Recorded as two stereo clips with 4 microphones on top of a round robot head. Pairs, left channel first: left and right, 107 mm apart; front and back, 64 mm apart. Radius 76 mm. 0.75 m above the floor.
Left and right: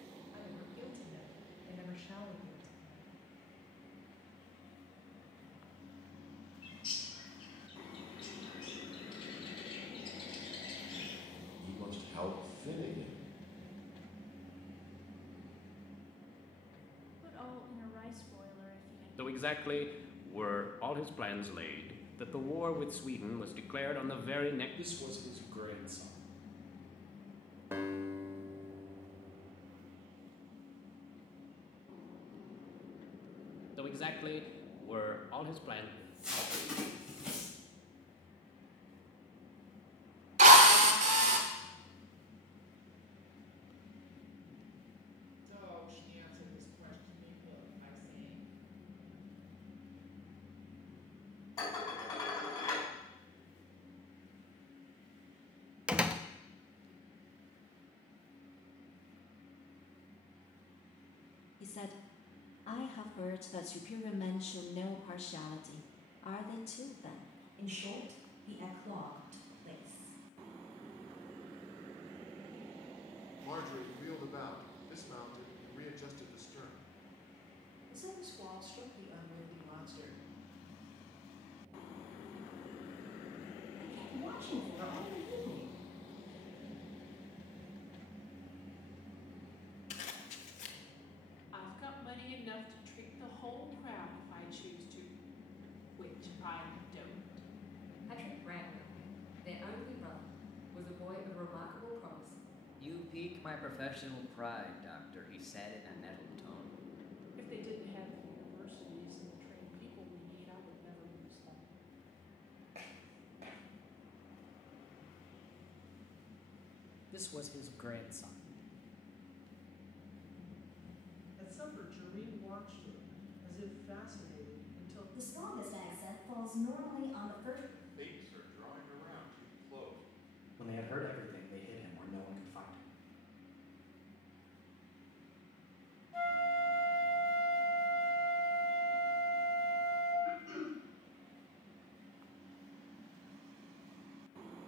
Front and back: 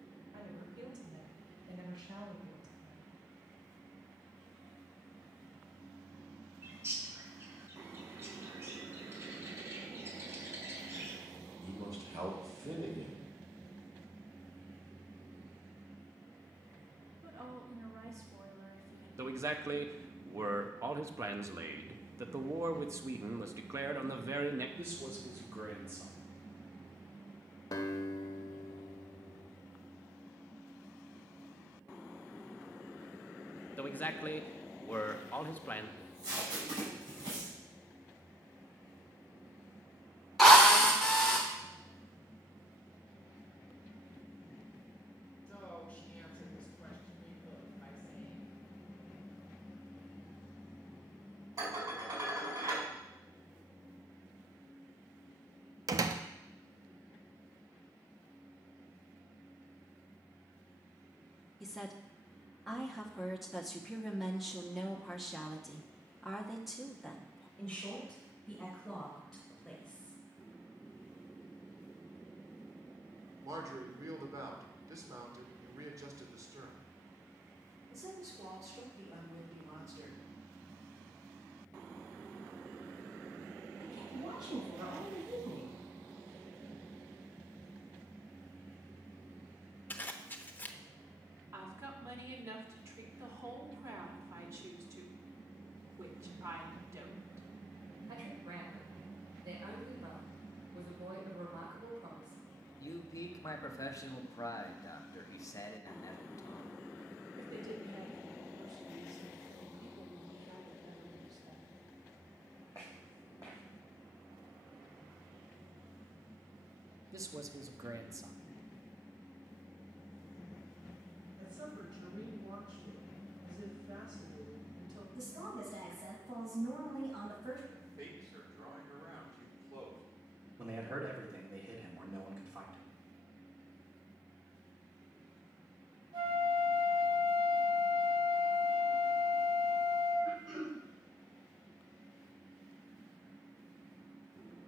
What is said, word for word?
I never appealed to them. They never shall appeal to them. You must help Finnegan. Put all in a rice boiler if you... So exactly were all his plans laid, that the war with Sweden was declared on the very next... This was his grandson. So exactly were all his plans... He said, I have heard that superior men show no partiality. Are they too, then? In short, he eclogued the place. Marjorie wheeled about, dismounted, and readjusted the stern. The sudden squall struck the unwieldy monster. I kept watching for her all the evening. I've got money enough to treat the whole crowd if I choose to, which I don't. Patrick Brandon, the ugly bum, was a boy of remarkable promise. You pique my professional pride, Doctor, he said in a nettled tone. If they didn't have universities, people would try to never use them. This was his grandson. At supper, Jermaine watched him, as if fascinated, until... The strongest accent falls normally on the first... Fates are drawing around too close. When they had heard everything, they hid him where no one could find him.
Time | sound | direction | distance
0.3 | a woman speaking | 155° right | 3 m
6.6 | a bird | 135° left | 3 m
11.6 | a man speaking | 140° right | 2.5 m
17.2 | a woman speaking | 175° right | 1.3 m
19.2 | a man speaking | 160° left | 0.8 m
24.8 | a man speaking | 120° right | 2.0 m
27.7 | a guitar | 20° right | 1.0 m
33.8 | a man speaking | 60° left | 1.1 m
36.0 | tape being pulled | 170° right | 4.5 m
40.4 | a drill | 90° right | 1.1 m
45.5 | a woman speaking | 85° right | 2.5 m
51.6 | dishes clattering | 150° left | 4.5 m
55.9 | a door slam | 170° right | 0.7 m
61.6 | a woman speaking | 90° left | 0.9 m
67.6 | a woman speaking | 90° right | 3 m
73.4 | a man speaking | 150° left | 2 m
77.9 | a man speaking | 135° right | 3 m
83.8 | a woman speaking | 155° right | 4.5 m
89.9 | a zipper | 60° left | 1.0 m
91.5 | a woman speaking | 140° left | 2.5 m
98.1 | a woman speaking | straight behind | 4 m
102.8 | a man speaking | 5° left | 1.2 m
107.4 | a woman speaking | 160° right | 2.5 m
112.8 | footsteps | 110° right | 2.5 m
117.1 | a man speaking | 155° left | 1.1 m
121.4 | a woman speaking | 175° right | 4 m
125.1 | a woman speaking | 140° right | 4 m
127.7 | a man speaking | 135° right | 2.5 m
130.6 | a man speaking | 135° left | 1.9 m
136.1 | a flute | straight behind | 4 m
140.2 | throat clearing | 150° right | 3 m